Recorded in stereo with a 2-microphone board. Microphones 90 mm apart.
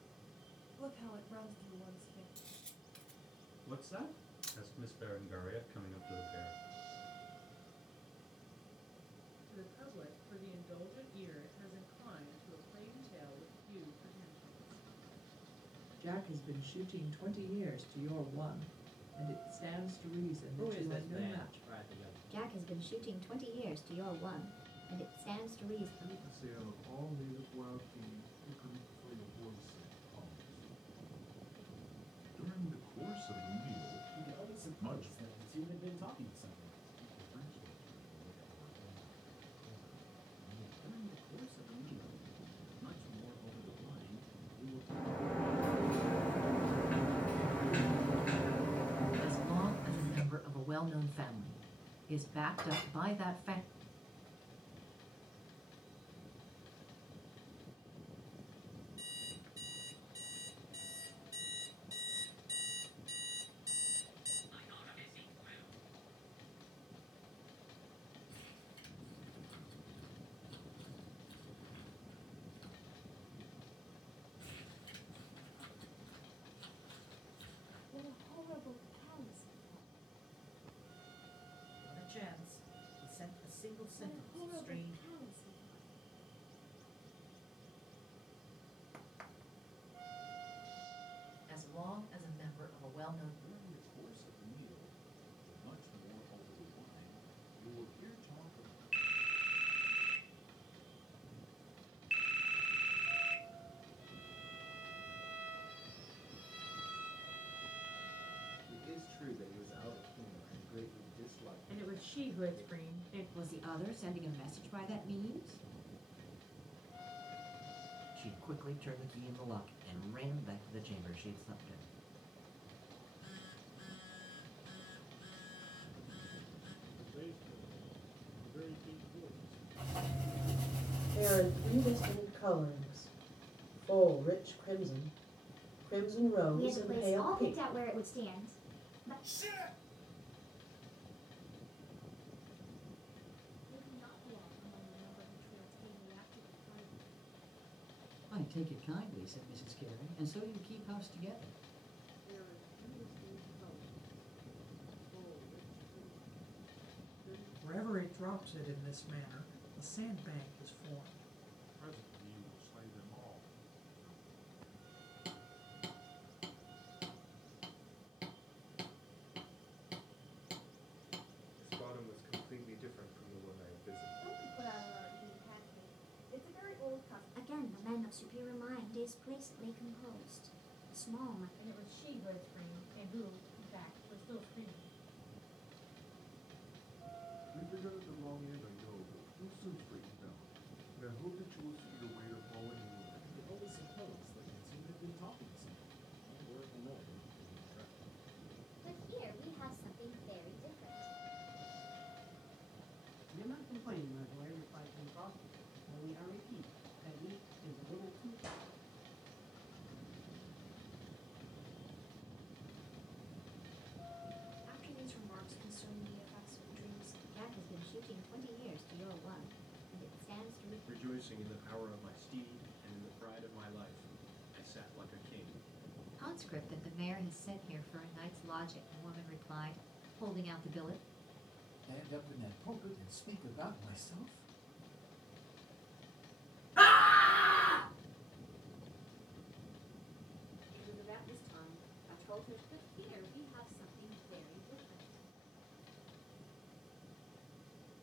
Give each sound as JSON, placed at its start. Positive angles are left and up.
{"t": 0.8, "sound": "a woman speaking", "side_deg": 5, "distance_m": 1.2}
{"t": 2.4, "sound": "a camera shutter", "side_deg": 10, "distance_m": 1.7}
{"t": 3.7, "sound": "a man speaking", "side_deg": 10, "distance_m": 1.2}
{"t": 9.5, "sound": "a woman speaking", "side_deg": -10, "distance_m": 1.5}
{"t": 16.0, "sound": "a woman speaking", "side_deg": -40, "distance_m": 1.4}
{"t": 20.6, "sound": "a man speaking", "side_deg": -30, "distance_m": 1.2}
{"t": 22.3, "sound": "a woman speaking", "side_deg": 10, "distance_m": 1.1}
{"t": 26.0, "sound": "a man speaking", "side_deg": -25, "distance_m": 1.3}
{"t": 28.9, "sound": "a man speaking", "side_deg": 45, "distance_m": 3.5}
{"t": 32.4, "sound": "a man speaking", "side_deg": -10, "distance_m": 1.2}
{"t": 34.1, "sound": "a man speaking", "side_deg": -30, "distance_m": 1.5}
{"t": 37.2, "sound": "a man speaking", "side_deg": -10, "distance_m": 1.5}
{"t": 40.8, "sound": "a man speaking", "side_deg": -20, "distance_m": 1.3}
{"t": 44.9, "sound": "a sliding door", "side_deg": 15, "distance_m": 1.5}
{"t": 49.2, "sound": "a woman speaking", "side_deg": -15, "distance_m": 1.0}
{"t": 52.6, "sound": "a clink", "side_deg": -30, "distance_m": 2.5}
{"t": 59.0, "sound": "an alarm clock", "side_deg": -40, "distance_m": 0.9}
{"t": 64.5, "sound": "whispering", "side_deg": 15, "distance_m": 1.8}
{"t": 68.3, "sound": "crumpling", "side_deg": 70, "distance_m": 2.5}
{"t": 74.4, "sound": "crumpling", "side_deg": 60, "distance_m": 2.0}
{"t": 77.9, "sound": "a woman speaking", "side_deg": 70, "distance_m": 3.0}
{"t": 81.8, "sound": "a man speaking", "side_deg": 20, "distance_m": 1.9}
{"t": 84.0, "sound": "a woman speaking", "side_deg": -20, "distance_m": 2.5}
{"t": 88.9, "sound": "a crack", "side_deg": -10, "distance_m": 1.3}
{"t": 91.5, "sound": "a woman speaking", "side_deg": 15, "distance_m": 2.5}
{"t": 93.4, "sound": "a man speaking", "side_deg": 60, "distance_m": 3.0}
{"t": 98.9, "sound": "a phone ringing", "side_deg": -5, "distance_m": 0.9}
{"t": 104.0, "sound": "a violin", "side_deg": -20, "distance_m": 1.6}
{"t": 108.7, "sound": "a man speaking", "side_deg": 15, "distance_m": 1.2}
{"t": 111.7, "sound": "a woman speaking", "side_deg": -10, "distance_m": 1.3}
{"t": 113.3, "sound": "a woman speaking", "side_deg": -5, "distance_m": 1.2}
{"t": 118.2, "sound": "a man speaking", "side_deg": -15, "distance_m": 1.2}
{"t": 122.9, "sound": "a phone buzzing", "side_deg": 65, "distance_m": 1.5}
{"t": 126.8, "sound": "a man speaking", "side_deg": 15, "distance_m": 1.4}
{"t": 129.8, "sound": "writing", "side_deg": -40, "distance_m": 2.5}
{"t": 131.2, "sound": "a woman speaking", "side_deg": 40, "distance_m": 4.0}
{"t": 136.6, "sound": "a woman speaking", "side_deg": 25, "distance_m": 1.5}
{"t": 139.2, "sound": "a shout", "side_deg": -40, "distance_m": 2.5}
{"t": 143.7, "sound": "a woman speaking", "side_deg": 30, "distance_m": 1.5}
{"t": 148.3, "sound": "a man speaking", "side_deg": -10, "distance_m": 1.0}
{"t": 152.2, "sound": "a woman speaking", "side_deg": 55, "distance_m": 3.0}
{"t": 157.6, "sound": "a man speaking", "side_deg": 30, "distance_m": 1.3}
{"t": 161.8, "sound": "a man speaking", "side_deg": -15, "distance_m": 1.1}
{"t": 165.2, "sound": "hammering", "side_deg": -10, "distance_m": 1.4}
{"t": 171.6, "sound": "a man speaking", "side_deg": 15, "distance_m": 2.0}
{"t": 174.2, "sound": "a woman speaking", "side_deg": 45, "distance_m": 3.5}
{"t": 177.3, "sound": "a woman speaking", "side_deg": 5, "distance_m": 1.2}
{"t": 181.6, "sound": "a woman speaking", "side_deg": 50, "distance_m": 3.5}
{"t": 187.5, "sound": "a man speaking", "side_deg": 20, "distance_m": 1.4}
{"t": 193.2, "sound": "a man speaking", "side_deg": 40, "distance_m": 1.8}
{"t": 198.8, "sound": "a woman speaking", "side_deg": 40, "distance_m": 3.5}
{"t": 203.3, "sound": "a man speaking", "side_deg": -30, "distance_m": 2.5}
{"t": 208.4, "sound": "a gunshot", "side_deg": -5, "distance_m": 2.5}
{"t": 214.7, "sound": "a woman speaking", "side_deg": 5, "distance_m": 2.5}
{"t": 217.3, "sound": "a woman speaking", "side_deg": 15, "distance_m": 1.1}
{"t": 220.9, "sound": "a man speaking", "side_deg": -30, "distance_m": 1.2}
{"t": 226.2, "sound": "a woman speaking", "side_deg": 10, "distance_m": 1.1}
{"t": 231.9, "sound": "a man speaking", "side_deg": 60, "distance_m": 2.0}
{"t": 236.8, "sound": "a scream", "side_deg": 15, "distance_m": 2.0}
{"t": 240.7, "sound": "a woman speaking", "side_deg": 30, "distance_m": 3.0}
{"t": 242.7, "sound": "a woman speaking", "side_deg": 30, "distance_m": 1.2}